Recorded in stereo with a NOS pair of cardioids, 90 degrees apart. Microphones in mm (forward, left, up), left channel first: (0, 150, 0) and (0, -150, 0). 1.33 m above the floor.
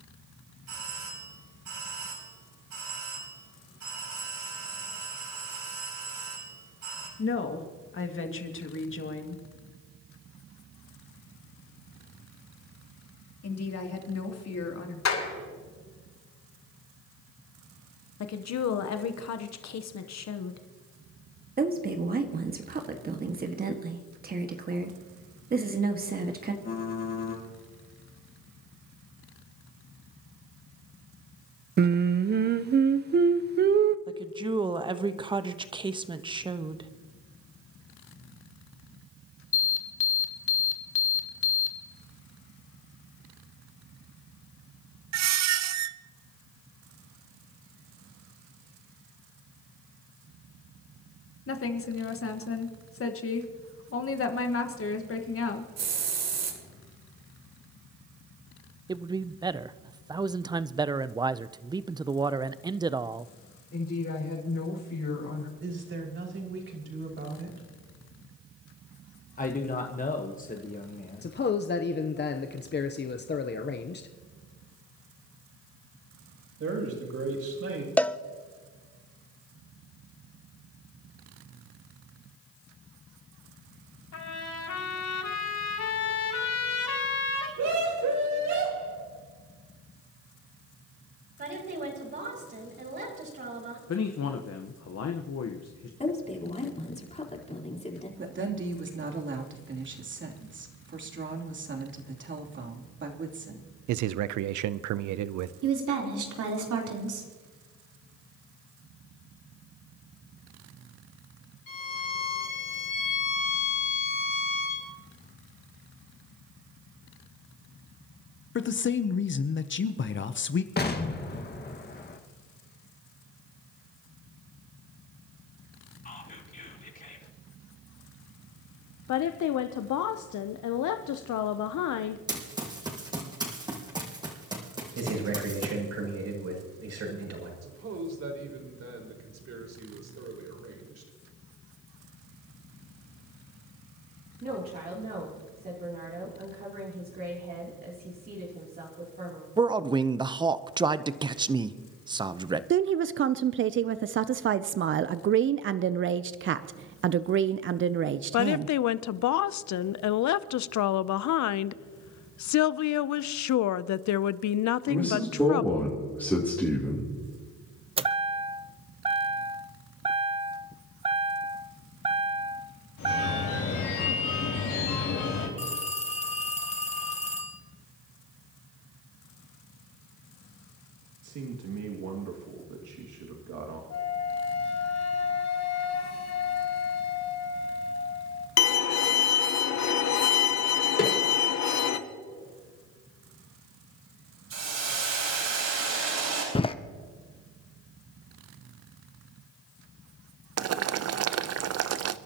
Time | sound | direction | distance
0.7 | a doorbell | 55° right | 6.5 m
7.2 | a woman speaking | 40° left | 2 m
13.4 | a woman speaking | 50° left | 3 m
15.1 | a clap | 55° left | 7.5 m
18.2 | a woman speaking | 55° left | 1.0 m
21.6 | a woman speaking | 30° right | 1.7 m
26.6 | typing on a keyboard | 40° left | 5.5 m
31.8 | singing | 30° right | 0.7 m
34.1 | a woman speaking | 15° right | 1.1 m
39.5 | an alarm | 40° left | 1.6 m
45.1 | a squeak | 55° right | 0.7 m
51.5 | a woman speaking | 45° left | 1.5 m
55.8 | a hiss | 55° right | 2.5 m
58.9 | a man speaking | 15° right | 0.5 m
63.7 | a woman speaking | 50° left | 5.5 m
65.6 | a woman speaking | 40° right | 5.5 m
69.4 | a man speaking | 25° left | 1.3 m
71.2 | a man speaking | 35° left | 0.8 m
76.6 | a man speaking | 45° right | 7.5 m
78.0 | a cowbell | 5° left | 0.6 m
84.1 | a trumpet | 65° left | 6.5 m
87.6 | a scream | 70° right | 8 m
91.4 | a woman speaking | 35° right | 5.5 m
93.9 | a man speaking | 55° left | 1.1 m
96.0 | a woman speaking | 20° left | 4 m
98.2 | a woman speaking | 35° right | 3 m
103.9 | a man speaking | 70° right | 0.6 m
105.6 | a woman speaking | 70° right | 3.5 m
111.7 | a violin | 40° left | 5.5 m
118.5 | a man speaking | 35° left | 0.8 m
120.8 | an explosion | 30° left | 1.8 m
126.0 | whispering | 25° left | 3.5 m
129.1 | a woman speaking | 65° left | 0.7 m
132.3 | running footsteps | 15° right | 4 m
134.9 | a man speaking | 50° right | 7 m
137.6 | a man speaking | 50° right | 5 m
144.4 | a woman speaking | 30° right | 3 m
149.6 | a man speaking | 15° right | 0.7 m
152.7 | a woman speaking | 40° right | 0.5 m
158.3 | a woman speaking | 65° left | 0.6 m
164.9 | a man speaking | 5° left | 3.5 m
168.0 | a chime | 20° right | 0.6 m
173.0 | a phone ringing | 70° left | 4 m
175.6 | a phone ringing | 20° left | 2.0 m
181.2 | a man speaking | 70° right | 2 m
183.9 | a flute | 55° left | 8.5 m
188.6 | a violin | 60° left | 1.1 m
191.0 | a snare drum | 35° left | 6 m
194.5 | a hiss | 60° right | 8.5 m
196.6 | a door slam | 15° left | 0.7 m
200.6 | boiling | 50° right | 0.7 m